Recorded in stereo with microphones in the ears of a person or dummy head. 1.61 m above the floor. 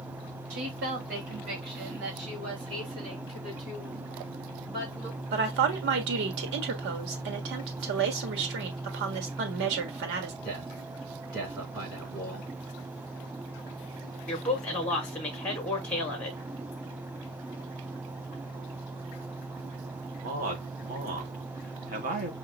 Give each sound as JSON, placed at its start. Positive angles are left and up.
{"t": 0.5, "sound": "a woman speaking", "side_deg": -65, "distance_m": 1.7}
{"t": 5.3, "sound": "a woman speaking", "side_deg": -60, "distance_m": 1.4}
{"t": 10.4, "sound": "a man speaking", "side_deg": -25, "distance_m": 3.5}
{"t": 14.3, "sound": "a woman speaking", "side_deg": 10, "distance_m": 0.9}
{"t": 20.2, "sound": "a man speaking", "side_deg": -45, "distance_m": 1.7}